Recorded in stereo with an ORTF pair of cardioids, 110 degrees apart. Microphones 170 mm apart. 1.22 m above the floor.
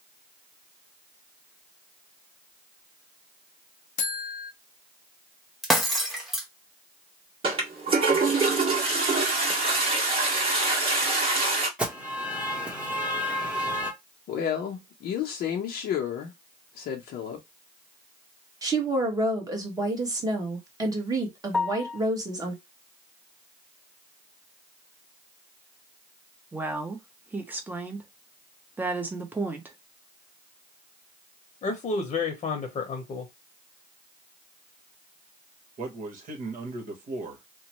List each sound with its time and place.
4.0 s a buzzer: 45° left, 0.6 m
5.6 s breaking glass: straight ahead, 1.3 m
7.4 s a toilet flushing: 35° right, 1.6 m
11.8 s an alarm: 5° right, 1.1 m
14.3 s a woman speaking: 65° left, 0.7 m
18.6 s a woman speaking: 20° right, 1.4 m
21.5 s a piano: 5° left, 0.5 m
26.5 s a woman speaking: 10° right, 0.9 m
31.6 s a man speaking: 40° left, 0.9 m
35.8 s a man speaking: 50° right, 1.5 m